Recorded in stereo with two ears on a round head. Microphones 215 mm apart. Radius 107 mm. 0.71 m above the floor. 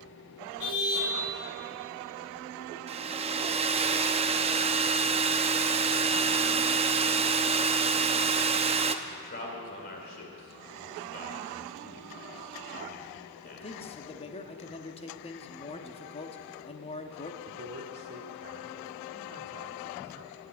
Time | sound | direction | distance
0.6 | a car horn | 65° left (ahead or behind) | 2.5 m
2.9 | a hair dryer | 25° right (ahead or behind) | 0.6 m
9.1 | a man speaking | 40° left (ahead or behind) | 2.5 m
13.4 | a man speaking | 25° left (ahead or behind) | 0.9 m
17.4 | a man speaking | 45° right (ahead or behind) | 1.3 m